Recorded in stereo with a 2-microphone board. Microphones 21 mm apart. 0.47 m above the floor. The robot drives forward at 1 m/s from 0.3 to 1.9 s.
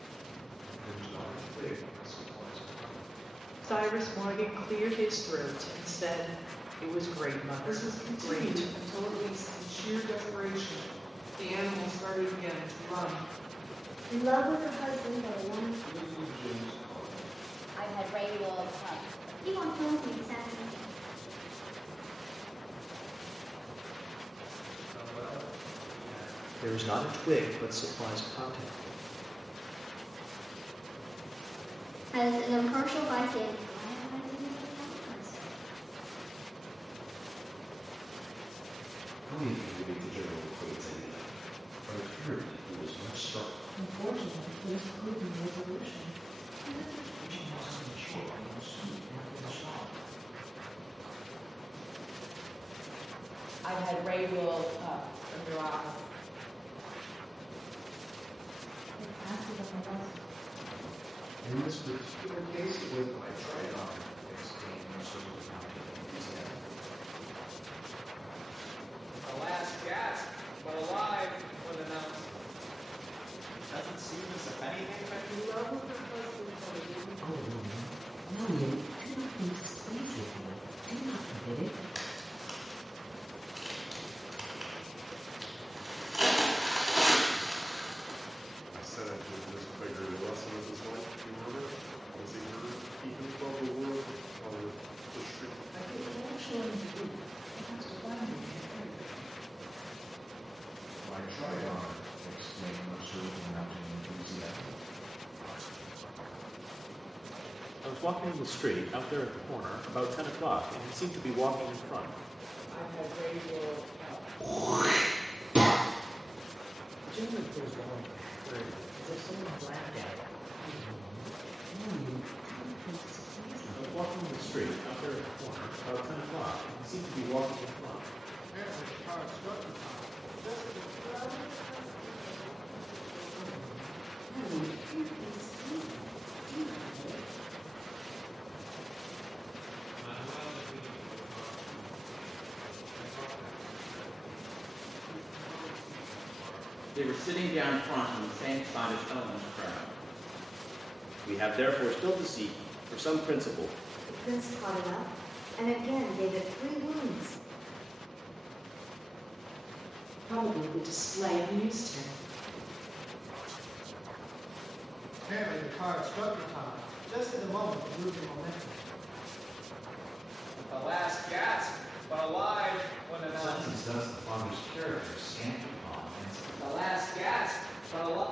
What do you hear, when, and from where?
0.8 s a man speaking: 25° left (ahead or behind), 1.3 m; by 3.5 s 15° left (ahead or behind), 2 m
3.6 s a woman speaking: 30° left (ahead or behind), 1.1 m
7.7 s a woman speaking: 25° right (ahead or behind), 1.6 m
14.1 s a woman speaking: 30° left (ahead or behind), 2.0 m
15.8 s a man speaking: 25° left (ahead or behind), 2 m
17.8 s a woman speaking: centre (ahead or behind), 0.7 m
19.4 s a woman speaking: 35° right (ahead or behind), 1.3 m
24.9 s a man speaking: 70° right (ahead or behind), 3 m
26.6 s a man speaking: 20° right (ahead or behind), 0.8 m
32.1 s a woman speaking: 20° right (ahead or behind), 1.0 m
33.6 s a woman speaking: 25° left (ahead or behind), 2.5 m
39.3 s a man speaking: 40° left (ahead or behind), 2 m
43.8 s a woman speaking: 60° left (ahead or behind), 3.5 m
47.2 s a man speaking: 35° left (ahead or behind), 3.5 m
53.6 s a woman speaking: 40° right (ahead or behind), 1.5 m
59.0 s a woman speaking: 70° right (ahead or behind), 2.5 m
61.4 s a man speaking: 70° right (ahead or behind), 3 m
63.1 s a man speaking: 20° left (ahead or behind), 1.7 m
69.1 s a woman speaking: 25° left (ahead or behind), 1.3 m
73.6 s a man speaking: 20° right (ahead or behind), 1.2 m
75.3 s a woman speaking: 20° right (ahead or behind), 1.0 m
77.2 s a woman speaking: 60° left (ahead or behind), 1.4 m
82.0 s a crack: 35° right (ahead or behind), 1.2 m
88.7 s a man speaking: centre (ahead or behind), 1.1 m
95.7 s a woman speaking: 30° right (ahead or behind), 1.9 m
101.0 s a man speaking: 70° left (ahead or behind), 3.5 m
107.8 s a man speaking: 5° left (ahead or behind), 0.7 m
112.7 s a woman speaking: 40° right (ahead or behind), 1.4 m
114.4 s throat clearing: 60° right (ahead or behind), 1.8 m
117.1 s a man speaking: 15° left (ahead or behind), 1.1 m
120.6 s a woman speaking: 50° right (ahead or behind), 1.3 m
123.7 s a man speaking: 35° right (ahead or behind), 1.1 m
128.5 s a man speaking: 25° left (ahead or behind), 0.7 m
130.9 s a woman speaking: 60° right (ahead or behind), 2.5 m
133.3 s a woman speaking: 30° right (ahead or behind), 2 m
140.0 s a man speaking: 75° right (ahead or behind), 3 m
146.9 s a woman speaking: 5° left (ahead or behind), 0.9 m
151.3 s a man speaking: 5° right (ahead or behind), 0.8 m
154.1 s a woman speaking: 40° right (ahead or behind), 1.2 m
160.3 s a woman speaking: 5° left (ahead or behind), 1.2 m
165.3 s a man speaking: 40° right (ahead or behind), 1.4 m
170.6 s a woman speaking: 25° right (ahead or behind), 1.7 m
173.3 s a man speaking: 10° left (ahead or behind), 1.8 m
176.5 s a woman speaking: 10° right (ahead or behind), 1.1 m